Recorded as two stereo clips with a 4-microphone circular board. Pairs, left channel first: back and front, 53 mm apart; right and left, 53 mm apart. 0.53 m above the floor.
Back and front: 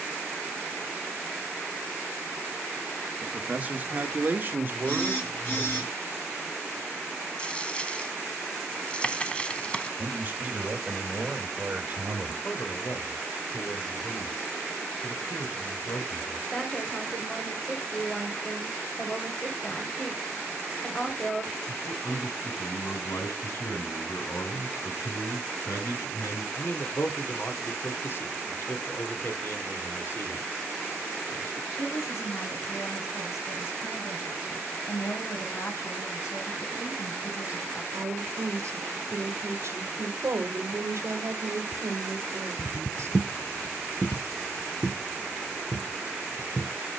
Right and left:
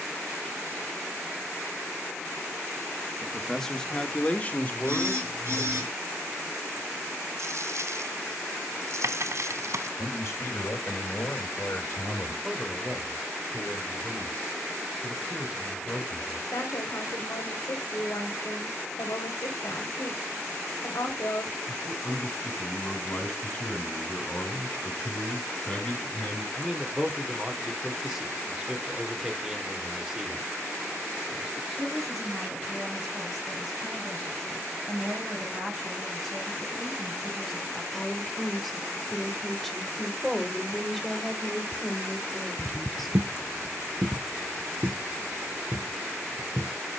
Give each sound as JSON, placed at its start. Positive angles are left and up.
{"t": 3.2, "sound": "a man speaking", "azimuth_deg": 20, "distance_m": 1.0}
{"t": 4.8, "sound": "a phone buzzing", "azimuth_deg": 130, "distance_m": 4.0}
{"t": 7.4, "sound": "a dropped coin", "azimuth_deg": 115, "distance_m": 0.8}
{"t": 10.0, "sound": "a man speaking", "azimuth_deg": -55, "distance_m": 2.5}
{"t": 12.4, "sound": "a man speaking", "azimuth_deg": -165, "distance_m": 2.5}
{"t": 16.5, "sound": "a woman speaking", "azimuth_deg": -105, "distance_m": 2.5}
{"t": 21.7, "sound": "a man speaking", "azimuth_deg": -160, "distance_m": 3.5}
{"t": 26.6, "sound": "a man speaking", "azimuth_deg": 170, "distance_m": 1.6}
{"t": 31.7, "sound": "a woman speaking", "azimuth_deg": 170, "distance_m": 4.5}
{"t": 37.9, "sound": "a woman speaking", "azimuth_deg": -5, "distance_m": 1.5}
{"t": 42.6, "sound": "footsteps", "azimuth_deg": 75, "distance_m": 0.6}